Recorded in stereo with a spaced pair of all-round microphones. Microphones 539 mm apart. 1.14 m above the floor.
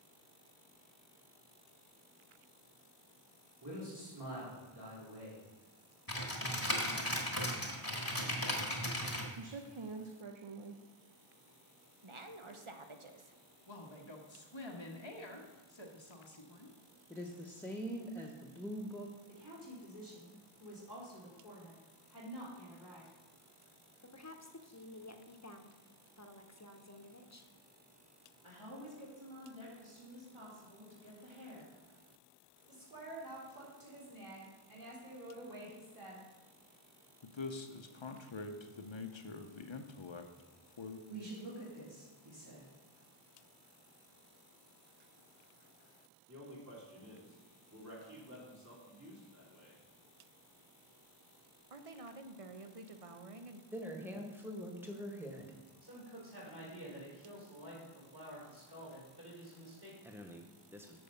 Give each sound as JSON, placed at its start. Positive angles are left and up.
{"t": 3.6, "sound": "a man speaking", "side_deg": -45, "distance_m": 2.5}
{"t": 6.1, "sound": "typing on a keyboard", "side_deg": 40, "distance_m": 1.4}
{"t": 9.4, "sound": "a woman speaking", "side_deg": -60, "distance_m": 0.7}
{"t": 12.0, "sound": "a woman speaking", "side_deg": -65, "distance_m": 0.9}
{"t": 13.7, "sound": "a woman speaking", "side_deg": 55, "distance_m": 1.3}
{"t": 17.1, "sound": "a woman speaking", "side_deg": 5, "distance_m": 0.7}
{"t": 19.3, "sound": "a woman speaking", "side_deg": -45, "distance_m": 3.5}
{"t": 24.0, "sound": "a woman speaking", "side_deg": 30, "distance_m": 0.8}
{"t": 28.4, "sound": "a woman speaking", "side_deg": -60, "distance_m": 2.5}
{"t": 32.7, "sound": "a woman speaking", "side_deg": -40, "distance_m": 3.5}
{"t": 37.2, "sound": "a man speaking", "side_deg": 60, "distance_m": 0.6}
{"t": 41.1, "sound": "a woman speaking", "side_deg": -50, "distance_m": 1.7}
{"t": 46.3, "sound": "a man speaking", "side_deg": -30, "distance_m": 2.5}
{"t": 51.7, "sound": "a woman speaking", "side_deg": -85, "distance_m": 0.9}
{"t": 53.7, "sound": "a woman speaking", "side_deg": -5, "distance_m": 1.3}
{"t": 55.8, "sound": "a man speaking", "side_deg": -45, "distance_m": 4.5}
{"t": 60.0, "sound": "a man speaking", "side_deg": -5, "distance_m": 0.6}